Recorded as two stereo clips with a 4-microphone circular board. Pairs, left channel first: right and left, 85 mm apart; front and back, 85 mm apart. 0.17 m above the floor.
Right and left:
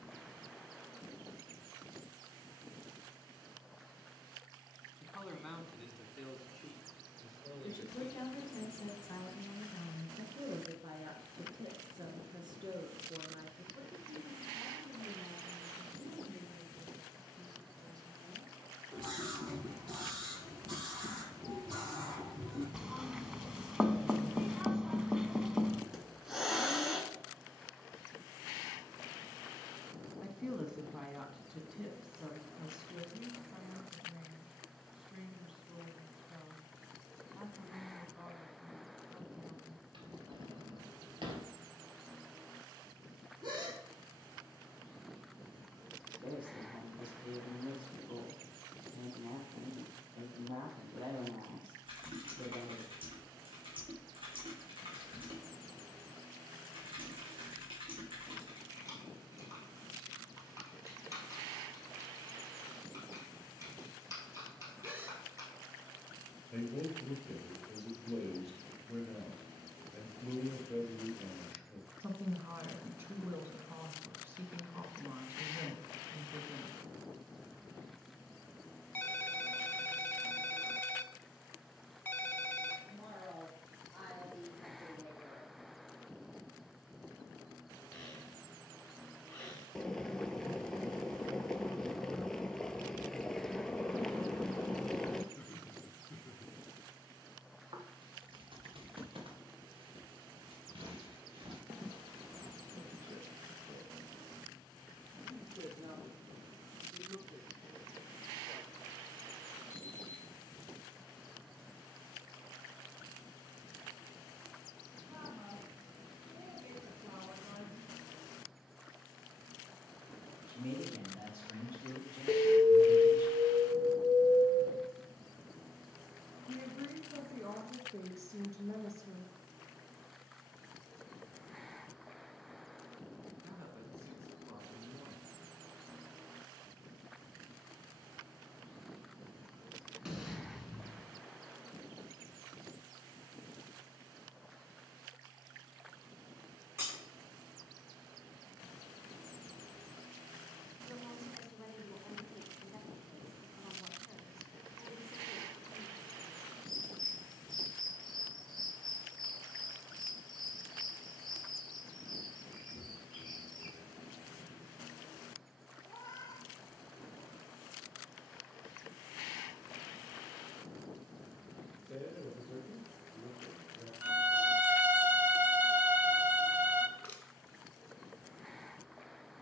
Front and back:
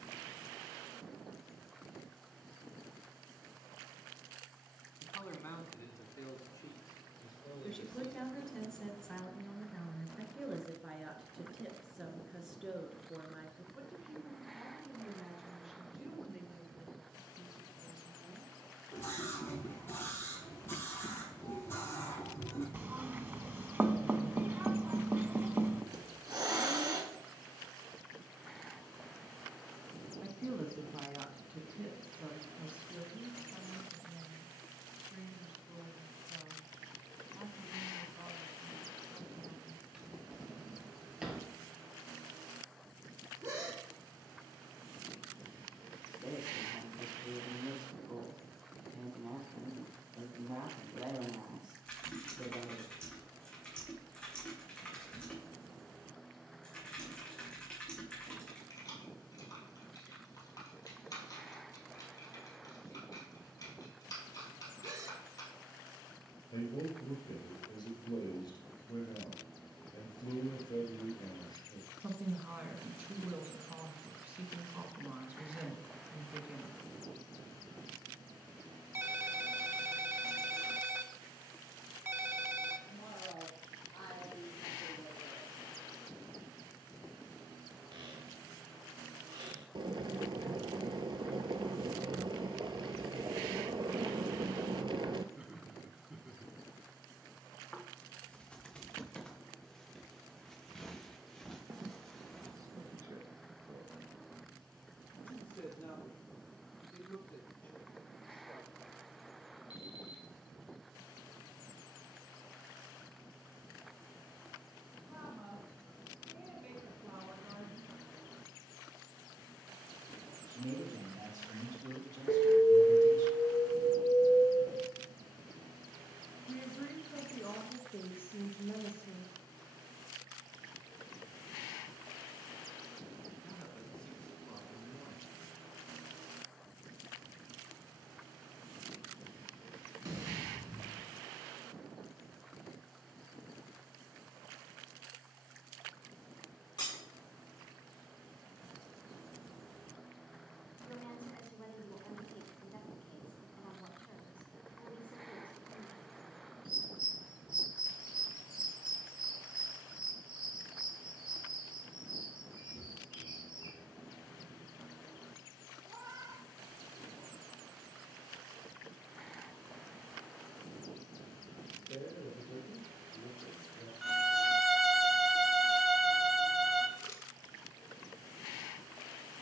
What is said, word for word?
Color mounted is the filled cheek and slowly. She put down her ten cent silently on the counter. I feel as if I ought to hit some custode for my I feel as if I ought to tip some custody. Summer again, strangers for themselves. After being with all the things, some mountains There's the happiest word in this school. Ain't nothing, there's nothing real nice today. They both looked at it as it blazed, went out, and flew in a feathery ash. Something higher than two wills of conflict, seeking compromise, resentment, and beginning. Tomorrow, I'll be hunted over. He said nothing. He looked at each other in silence. Mama, may I make a flower garden? She made again that strange little gesture of invitation. The embrace of the awful face seemed to menace her. I got up at six o'clock in the morning. Your answer as to whether you will undertake to conduct the case, and on what terms, will be supposed to communicate to me. Okay, it was a turkey. Delicious. Yeah.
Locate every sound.
5.0 s a man speaking: 5° right, 1.0 m; by 8.6 s straight ahead, 2.5 m
7.6 s a woman speaking: 75° right, 1.1 m
10.2 s a woman speaking: 100° left, 2.0 m
13.7 s a woman speaking: 105° left, 2.5 m
18.9 s a scream: 65° left, 5 m
22.7 s knocking: 160° left, 0.7 m
25.9 s a hiss: 175° left, 1.5 m
30.2 s a woman speaking: 155° left, 1.2 m
33.1 s a woman speaking: 155° left, 1.2 m
39.9 s a drawer: 105° left, 1.6 m
43.4 s a gasp: 125° left, 3 m
46.1 s a man speaking: 100° left, 3.5 m
51.8 s typing on a keyboard: 80° left, 3 m
58.7 s keys jangling: 40° left, 3 m
64.8 s a gasp: 150° left, 0.8 m
66.5 s a man speaking: 5° left, 3 m
72.0 s a woman speaking: 125° left, 1.8 m
78.9 s a ringtone: 145° right, 0.6 m
82.9 s a woman speaking: straight ahead, 3.5 m
87.9 s a squeak: 160° right, 1.9 m
89.8 s boiling: 175° right, 0.6 m
95.3 s laughter: 130° right, 1.0 m
97.7 s footsteps: 75° left, 1.8 m; by 102.6 s 90° left, 5 m
101.7 s a squeak: 140° left, 1.2 m
105.1 s a woman speaking: 70° left, 4 m
109.7 s an alarm clock: 15° right, 1.7 m
115.1 s a woman speaking: 125° left, 1.9 m
120.5 s a man speaking: 155° left, 4.5 m
122.3 s an alarm: 20° left, 2.5 m
126.5 s a woman speaking: 55° left, 1.9 m
133.4 s a man speaking: 70° left, 1.3 m
140.1 s an explosion: 170° left, 1.7 m
146.8 s breaking glass: 30° left, 5 m
150.8 s a woman speaking: 10° right, 1.5 m
156.7 s a bird: 175° right, 1.6 m
162.7 s a thud: 100° left, 4.5 m
165.9 s a cat meowing: 135° right, 0.7 m
171.8 s a man speaking: 10° left, 2.5 m
174.0 s a violin: 95° left, 0.5 m
177.0 s crushing: 30° right, 1.2 m